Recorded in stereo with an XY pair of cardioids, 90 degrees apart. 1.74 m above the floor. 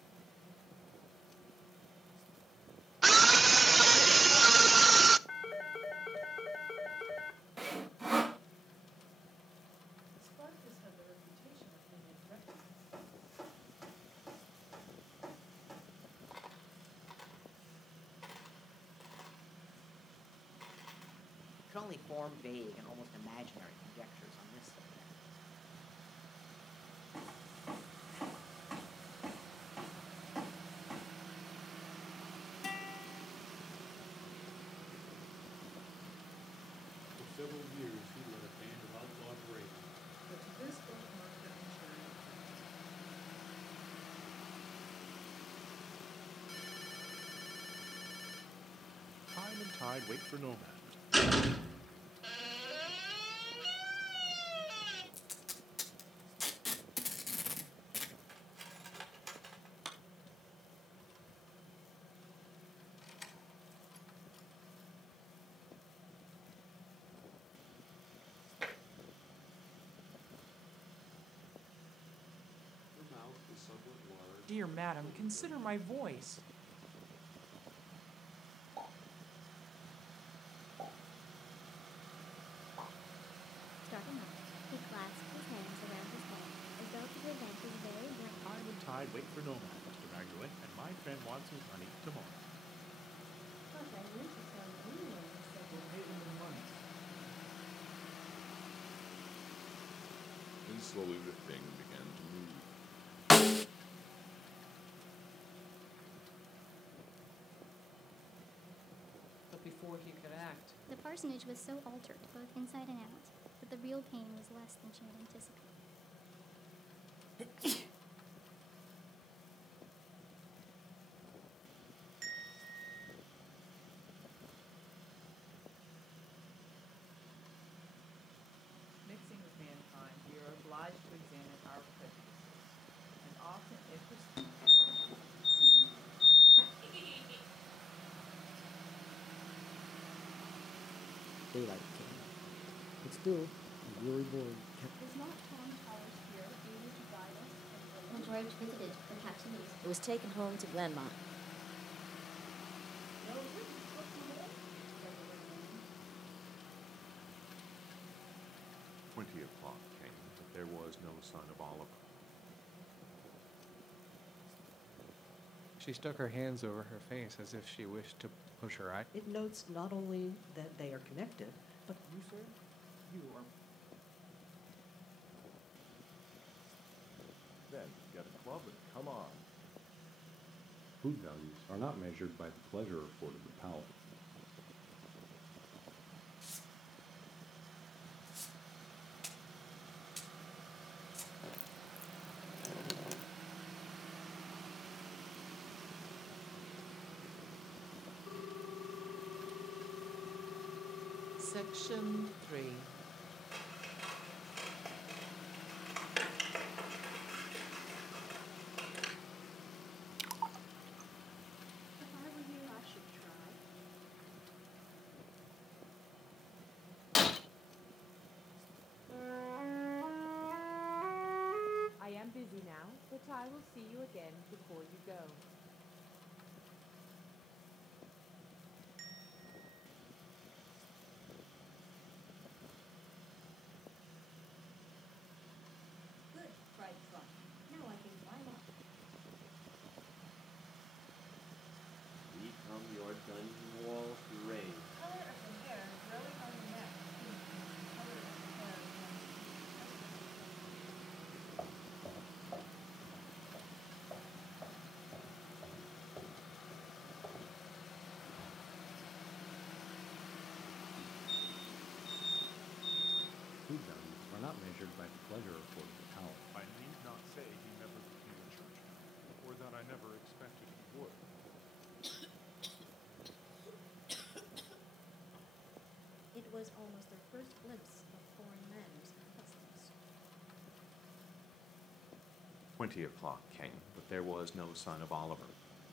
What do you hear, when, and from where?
3.0 s a scream: 35° right, 0.7 m
5.3 s a phone ringing: 30° left, 3.5 m
7.6 s sawing: 25° right, 0.9 m
10.2 s a woman speaking: 45° right, 5 m
12.5 s footsteps: 10° right, 6 m
16.3 s a dropped coin: 5° left, 3.5 m
21.7 s a man speaking: 25° left, 1.6 m
27.1 s footsteps: 20° right, 7 m
32.6 s a guitar: 45° left, 3 m
37.2 s a man speaking: straight ahead, 4.5 m
40.3 s a woman speaking: 10° right, 7 m
46.5 s a ringtone: 5° left, 2.5 m
49.3 s a man speaking: 45° right, 0.5 m
51.1 s a door slam: 15° right, 7 m
55.1 s tape being pulled: 20° left, 2.5 m
58.3 s cutlery clinking: 35° right, 3 m
59.9 s a clap: 35° right, 3 m
63.0 s keys jangling: 30° left, 4 m
68.6 s tapping: 30° right, 3.5 m
73.0 s a man speaking: 55° left, 4 m
74.5 s a woman speaking: 65° right, 0.9 m
78.8 s a pop: 70° right, 7 m
83.8 s a woman speaking: 70° left, 0.8 m
88.4 s a man speaking: 30° right, 1.1 m
93.7 s a woman speaking: 35° right, 4.5 m
95.7 s a man speaking: 60° right, 1.5 m
100.7 s a man speaking: 50° left, 0.9 m
103.3 s a snare drum: 15° left, 0.5 m
109.5 s a woman speaking: 60° left, 2.0 m
110.9 s a woman speaking: 25° right, 0.9 m
117.4 s a sneeze: 10° right, 1.7 m
122.2 s a bell: 65° right, 4 m
129.1 s a woman speaking: 40° right, 1.7 m
134.4 s a fire alarm: 40° left, 1.5 m
136.8 s a giggle: 55° right, 4.5 m
141.5 s a man speaking: 40° left, 0.8 m
145.0 s a woman speaking: 45° right, 3 m
148.1 s a woman speaking: 45° right, 3.5 m
149.8 s a woman speaking: 40° right, 0.7 m
153.2 s a woman speaking: 65° right, 6.5 m
159.2 s a man speaking: 50° right, 0.6 m
165.8 s a man speaking: 15° right, 0.6 m
169.1 s a man speaking: 40° left, 1.7 m
172.0 s a man speaking: 40° right, 1.8 m
177.7 s a man speaking: 30° left, 0.9 m
181.0 s a man speaking: 35° right, 1.0 m
186.4 s tearing paper: 10° right, 3 m
191.4 s dripping: 10° left, 0.9 m
198.3 s a ringtone: 60° left, 3 m
201.4 s a woman speaking: 65° right, 1.0 m
203.5 s scissors: 25° right, 7 m
210.2 s a splash: 45° right, 0.6 m
212.0 s a woman speaking: 5° left, 4.5 m
217.2 s breaking glass: 50° left, 2.5 m
219.1 s a flute: 40° right, 1.2 m
222.0 s a woman speaking: 25° left, 0.9 m
229.0 s a bell: 70° right, 2.5 m
236.3 s a woman speaking: 55° right, 3.5 m
242.2 s a man speaking: 10° right, 2 m
244.9 s a woman speaking: 15° right, 7.5 m
251.6 s footsteps: 20° right, 7 m
258.2 s a zipper: 45° left, 3.5 m
261.0 s a fire alarm: 45° left, 3.5 m
263.7 s a man speaking: 65° left, 0.6 m
266.5 s a man speaking: 60° left, 1.1 m
272.0 s a cough: straight ahead, 3 m
276.3 s a woman speaking: 35° left, 2 m
282.8 s a man speaking: 50° left, 1.0 m